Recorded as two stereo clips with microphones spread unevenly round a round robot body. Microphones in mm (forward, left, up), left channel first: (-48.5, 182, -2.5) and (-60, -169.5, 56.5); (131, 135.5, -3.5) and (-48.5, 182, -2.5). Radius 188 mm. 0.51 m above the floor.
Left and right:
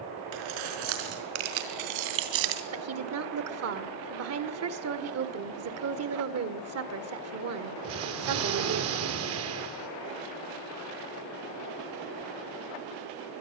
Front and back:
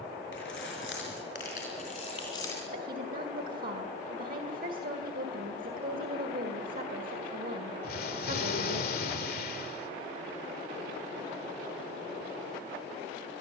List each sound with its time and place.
0.3 s keys jangling: 70° right, 5.5 m; by 2.6 s 100° right, 3 m
2.7 s a woman speaking: 140° right, 1.9 m
7.8 s an explosion: 40° right, 2 m